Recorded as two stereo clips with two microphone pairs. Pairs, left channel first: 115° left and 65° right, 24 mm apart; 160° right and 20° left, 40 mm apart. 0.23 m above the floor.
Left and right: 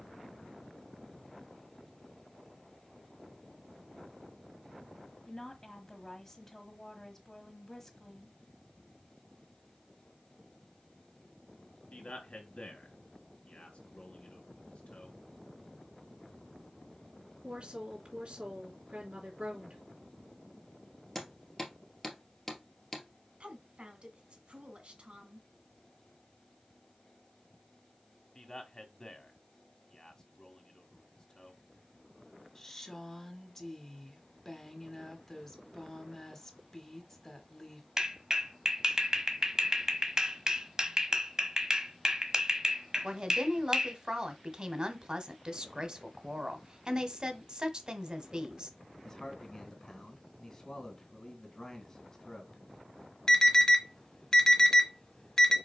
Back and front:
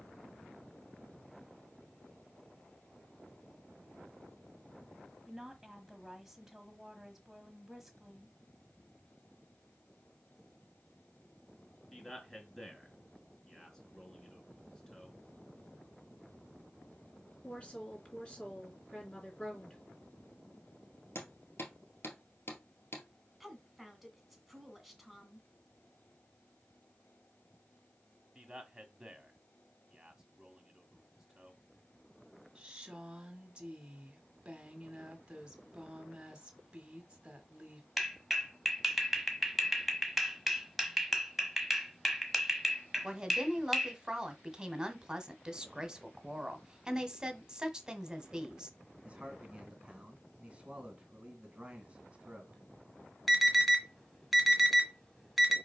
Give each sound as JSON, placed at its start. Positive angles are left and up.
{"t": 5.3, "sound": "a woman speaking", "azimuth_deg": 95, "distance_m": 1.3}
{"t": 11.9, "sound": "a man speaking", "azimuth_deg": 120, "distance_m": 2.5}
{"t": 17.4, "sound": "a woman speaking", "azimuth_deg": -100, "distance_m": 3.0}
{"t": 21.1, "sound": "hammering", "azimuth_deg": -165, "distance_m": 1.9}
{"t": 23.4, "sound": "a woman speaking", "azimuth_deg": -70, "distance_m": 2.0}
{"t": 28.4, "sound": "a man speaking", "azimuth_deg": 90, "distance_m": 1.4}
{"t": 32.5, "sound": "a woman speaking", "azimuth_deg": 65, "distance_m": 1.2}
{"t": 38.0, "sound": "a clap", "azimuth_deg": -70, "distance_m": 1.2}
{"t": 43.0, "sound": "a woman speaking", "azimuth_deg": -40, "distance_m": 1.2}
{"t": 49.0, "sound": "a man speaking", "azimuth_deg": 65, "distance_m": 2.0}
{"t": 53.3, "sound": "an alarm", "azimuth_deg": 110, "distance_m": 1.2}